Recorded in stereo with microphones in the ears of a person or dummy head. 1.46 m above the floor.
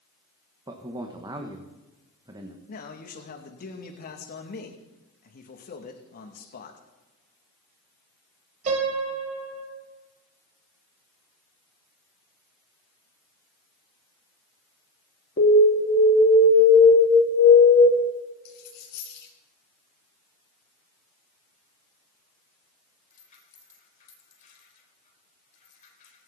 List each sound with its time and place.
0.7 s a man speaking: 25° right (ahead or behind), 1.3 m
2.7 s a man speaking: 50° left (ahead or behind), 2.5 m
8.7 s a piano: 40° right (ahead or behind), 3 m
15.4 s an alarm: 50° left (ahead or behind), 5 m
18.4 s a dropped coin: 55° left (ahead or behind), 7 m
23.1 s a rattle: 40° left (ahead or behind), 4.5 m